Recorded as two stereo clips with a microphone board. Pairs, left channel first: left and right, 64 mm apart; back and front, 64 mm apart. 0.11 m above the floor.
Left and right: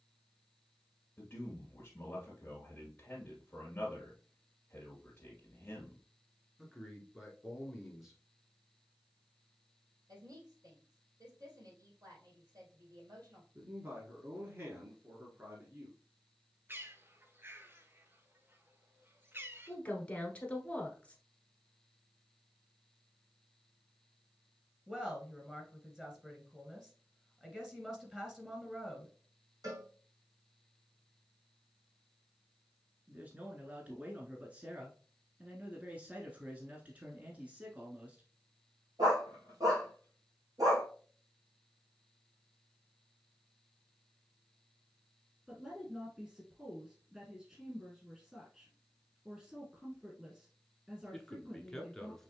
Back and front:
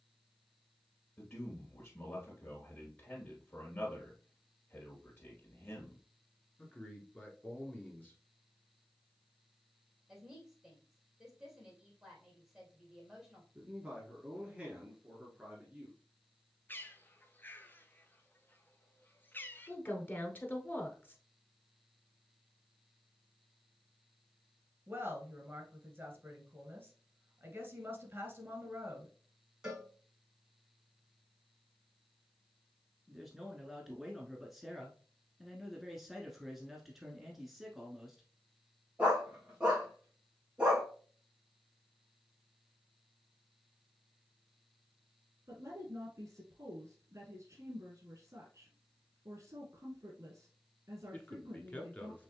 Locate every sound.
1.2 s a man speaking: 145° left, 1.9 m
6.6 s a man speaking: 175° right, 1.7 m
10.1 s a woman speaking: 80° right, 3.5 m
13.6 s a man speaking: 65° right, 1.7 m
16.7 s a bird: 135° right, 0.7 m
19.7 s a woman speaking: 145° left, 1.4 m
24.9 s a woman speaking: 20° right, 1.7 m
29.6 s a cowbell: 80° right, 3.5 m
33.1 s a man speaking: 85° right, 1.1 m
39.0 s a dog barking: 75° right, 3 m
45.5 s a woman speaking: 15° right, 2 m
51.1 s a man speaking: 160° left, 1.2 m